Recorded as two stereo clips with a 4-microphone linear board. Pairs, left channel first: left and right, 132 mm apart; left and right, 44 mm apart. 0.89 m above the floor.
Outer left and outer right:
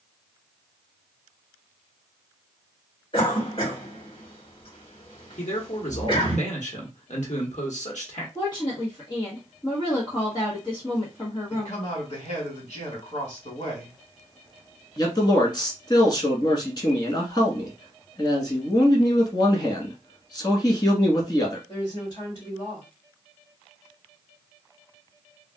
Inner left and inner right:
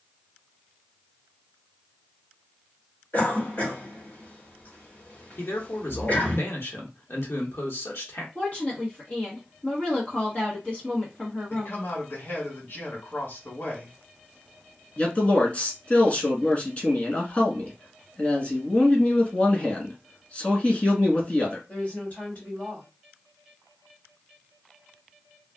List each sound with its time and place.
3.1 s a cough: 45° left (ahead or behind), 1.9 m
5.4 s a man speaking: 75° left (ahead or behind), 1.2 m
8.3 s a woman speaking: 35° left (ahead or behind), 1.0 m
11.5 s a man speaking: 70° left (ahead or behind), 1.3 m
15.0 s a man speaking: 35° left (ahead or behind), 1.2 m
21.7 s a woman speaking: 40° left (ahead or behind), 1.8 m